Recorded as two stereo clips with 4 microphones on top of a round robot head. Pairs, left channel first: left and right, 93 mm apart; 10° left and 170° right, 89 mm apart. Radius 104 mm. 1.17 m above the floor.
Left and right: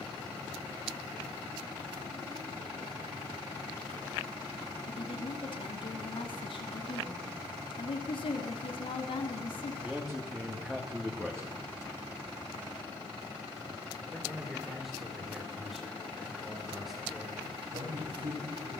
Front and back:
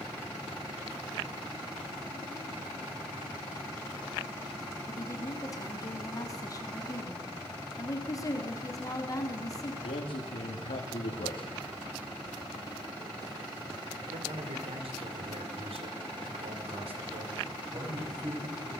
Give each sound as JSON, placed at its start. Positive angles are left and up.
{"t": 4.9, "sound": "a woman speaking", "azimuth_deg": 60, "distance_m": 3.0}
{"t": 9.8, "sound": "a man speaking", "azimuth_deg": 0, "distance_m": 2.5}
{"t": 14.1, "sound": "a man speaking", "azimuth_deg": 180, "distance_m": 4.0}
{"t": 17.7, "sound": "a man speaking", "azimuth_deg": -125, "distance_m": 8.5}